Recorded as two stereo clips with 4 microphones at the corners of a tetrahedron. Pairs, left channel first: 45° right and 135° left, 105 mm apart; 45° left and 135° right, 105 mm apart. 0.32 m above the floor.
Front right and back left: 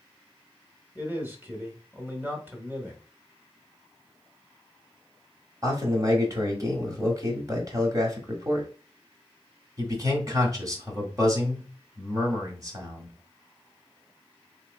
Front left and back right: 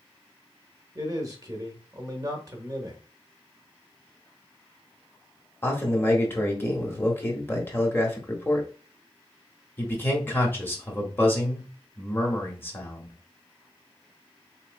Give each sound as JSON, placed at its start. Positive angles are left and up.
{"t": 0.9, "sound": "a man speaking", "azimuth_deg": -165, "distance_m": 1.1}
{"t": 5.6, "sound": "a man speaking", "azimuth_deg": 105, "distance_m": 1.1}
{"t": 9.8, "sound": "a man speaking", "azimuth_deg": 105, "distance_m": 1.2}